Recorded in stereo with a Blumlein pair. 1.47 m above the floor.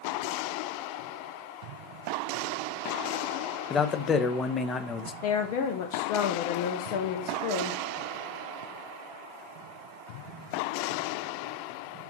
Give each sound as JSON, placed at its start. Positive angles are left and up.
{"t": 3.7, "sound": "a man speaking", "azimuth_deg": 20, "distance_m": 0.6}
{"t": 5.2, "sound": "a woman speaking", "azimuth_deg": 45, "distance_m": 0.5}